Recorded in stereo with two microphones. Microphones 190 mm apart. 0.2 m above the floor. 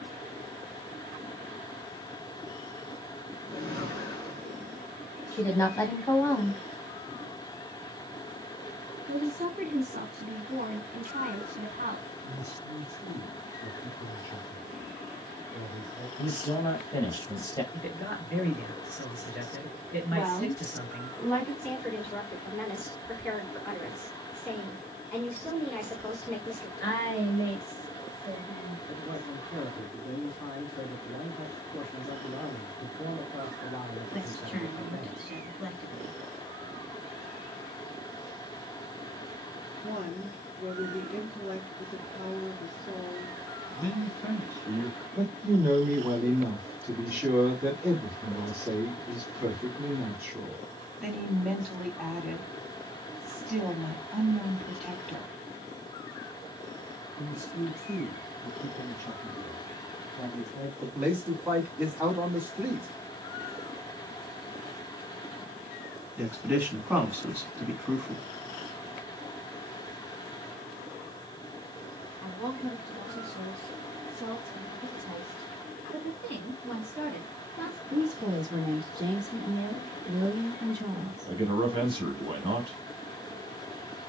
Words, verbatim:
She did not let him go on. But he suffered himself to be born and tried to help. He's still not finished with step. If it got very damp, Sylvie suggested, it might well, stick to something. Margaret Sanford interrupted the menace, preparing for utterance, saying, "And you still mean, I suppose, to make Mister I makes certain." It was imperative to gain time so that the untouched portions of the army could form across the line of the Confederate advance. Reflectively. One, whether the intellect is the power of the soul. Then thanks for you. But you know me well enough to be sure that everything I say is perfectly natural. Then he mentally added, "Still my unknown protector." You speak true, Lieutenant Chucky. That is that the place to fight is out on the street. The expedition promises to be fruitful. I won't have to go to church. Salt and good taste. But the thing, once started, plus these boys were named James and Eric, William and Charles. I get a rough answer, do I not?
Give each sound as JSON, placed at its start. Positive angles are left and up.
{"t": 3.5, "sound": "a whoosh", "side_deg": 15, "distance_m": 1.6}
{"t": 5.3, "sound": "a woman speaking", "side_deg": 15, "distance_m": 1.0}
{"t": 9.1, "sound": "a woman speaking", "side_deg": -50, "distance_m": 1.4}
{"t": 12.2, "sound": "a man speaking", "side_deg": 20, "distance_m": 2.5}
{"t": 16.2, "sound": "a man speaking", "side_deg": 20, "distance_m": 1.2}
{"t": 17.7, "sound": "a man speaking", "side_deg": 15, "distance_m": 2.5}
{"t": 20.1, "sound": "a woman speaking", "side_deg": 20, "distance_m": 1.2}
{"t": 21.6, "sound": "a woman speaking", "side_deg": 10, "distance_m": 2.5}
{"t": 26.8, "sound": "a woman speaking", "side_deg": 20, "distance_m": 2.5}
{"t": 28.9, "sound": "a man speaking", "side_deg": 15, "distance_m": 2.5}
{"t": 34.1, "sound": "a woman speaking", "side_deg": 0, "distance_m": 2.5}
{"t": 39.8, "sound": "a woman speaking", "side_deg": 50, "distance_m": 2.0}
{"t": 43.7, "sound": "a man speaking", "side_deg": 20, "distance_m": 2.0}
{"t": 45.1, "sound": "a man speaking", "side_deg": -10, "distance_m": 1.5}
{"t": 51.0, "sound": "a woman speaking", "side_deg": 0, "distance_m": 1.6}
{"t": 57.2, "sound": "a man speaking", "side_deg": 15, "distance_m": 1.0}
{"t": 60.8, "sound": "a man speaking", "side_deg": -10, "distance_m": 1.1}
{"t": 66.2, "sound": "a man speaking", "side_deg": -10, "distance_m": 1.7}
{"t": 72.2, "sound": "a woman speaking", "side_deg": 0, "distance_m": 2.0}
{"t": 75.9, "sound": "a woman speaking", "side_deg": 10, "distance_m": 2.0}
{"t": 77.9, "sound": "a woman speaking", "side_deg": -20, "distance_m": 1.6}
{"t": 81.3, "sound": "a man speaking", "side_deg": -25, "distance_m": 1.8}